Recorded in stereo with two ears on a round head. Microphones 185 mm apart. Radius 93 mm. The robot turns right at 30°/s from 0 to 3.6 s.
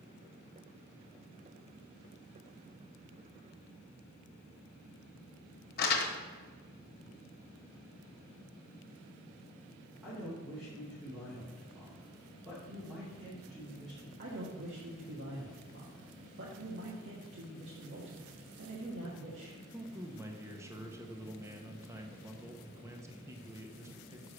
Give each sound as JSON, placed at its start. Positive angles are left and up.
{"t": 5.8, "sound": "crumpling", "side_deg": 45, "distance_m": 1.2}
{"t": 10.0, "sound": "a man speaking", "side_deg": 0, "distance_m": 3.0}
{"t": 14.2, "sound": "a man speaking", "side_deg": -60, "distance_m": 1.5}
{"t": 19.7, "sound": "a man speaking", "side_deg": -15, "distance_m": 0.9}